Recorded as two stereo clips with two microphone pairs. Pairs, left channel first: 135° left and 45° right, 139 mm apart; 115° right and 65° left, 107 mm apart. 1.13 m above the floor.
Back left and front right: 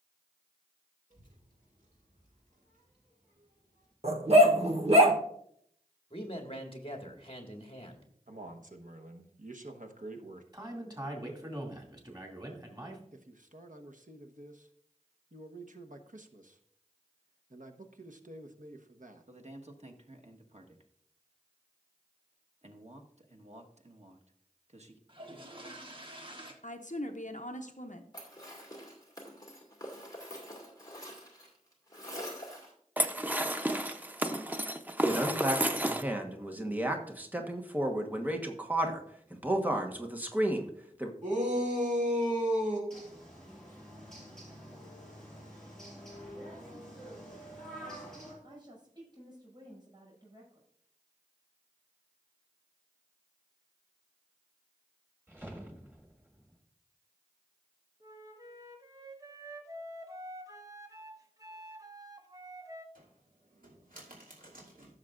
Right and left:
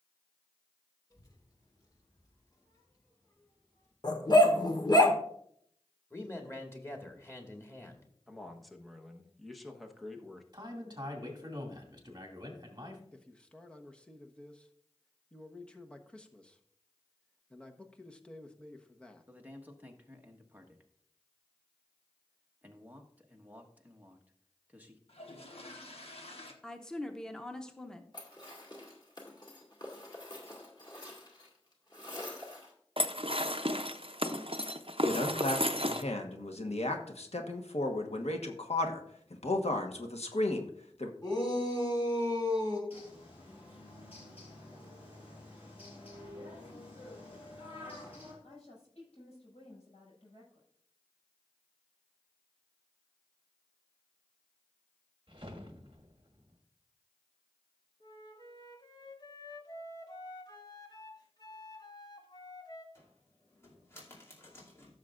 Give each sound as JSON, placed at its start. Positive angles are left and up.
{"t": 1.1, "sound": "a child speaking", "azimuth_deg": -60, "distance_m": 2.5}
{"t": 4.0, "sound": "a dog barking", "azimuth_deg": -75, "distance_m": 1.2}
{"t": 6.1, "sound": "a man speaking", "azimuth_deg": 180, "distance_m": 1.6}
{"t": 8.3, "sound": "a man speaking", "azimuth_deg": -25, "distance_m": 1.1}
{"t": 10.5, "sound": "a man speaking", "azimuth_deg": 15, "distance_m": 2.0}
{"t": 13.1, "sound": "a man speaking", "azimuth_deg": -35, "distance_m": 1.0}
{"t": 19.3, "sound": "a man speaking", "azimuth_deg": -10, "distance_m": 1.2}
{"t": 25.1, "sound": "a toilet flushing", "azimuth_deg": -95, "distance_m": 1.4}
{"t": 26.6, "sound": "a woman speaking", "azimuth_deg": 160, "distance_m": 0.6}
{"t": 28.1, "sound": "dishes clattering", "azimuth_deg": -160, "distance_m": 2.0}
{"t": 33.0, "sound": "dishes clattering", "azimuth_deg": 30, "distance_m": 0.6}
{"t": 35.0, "sound": "a man speaking", "azimuth_deg": -120, "distance_m": 1.2}
{"t": 41.2, "sound": "a shout", "azimuth_deg": -65, "distance_m": 4.0}
{"t": 42.9, "sound": "a bird", "azimuth_deg": -140, "distance_m": 5.0}
{"t": 48.4, "sound": "a woman speaking", "azimuth_deg": -100, "distance_m": 5.5}
{"t": 55.3, "sound": "a whoosh", "azimuth_deg": 30, "distance_m": 1.3}
{"t": 58.0, "sound": "a flute", "azimuth_deg": -95, "distance_m": 1.2}
{"t": 63.0, "sound": "a cupboard door", "azimuth_deg": -50, "distance_m": 2.5}